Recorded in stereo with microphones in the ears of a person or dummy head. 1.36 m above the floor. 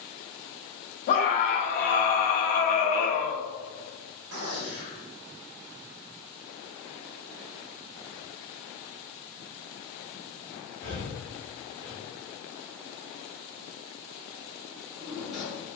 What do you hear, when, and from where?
1.1 s a scream: 40° left (ahead or behind), 0.6 m
4.3 s a gunshot: 80° right, 0.7 m
10.8 s breathing: 70° right (ahead or behind), 0.9 m
14.7 s a drawer: centre (ahead or behind), 1.0 m